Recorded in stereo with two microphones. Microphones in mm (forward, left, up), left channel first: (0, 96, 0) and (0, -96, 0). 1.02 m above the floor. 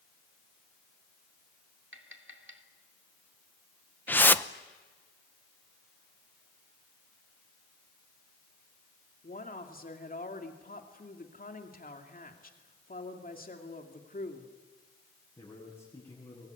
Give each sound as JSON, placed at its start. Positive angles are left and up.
{"t": 1.9, "sound": "tapping", "side_deg": -85, "distance_m": 2.0}
{"t": 4.1, "sound": "a whoosh", "side_deg": 10, "distance_m": 0.8}
{"t": 9.2, "sound": "a woman speaking", "side_deg": 50, "distance_m": 2.5}
{"t": 15.4, "sound": "a man speaking", "side_deg": 25, "distance_m": 7.5}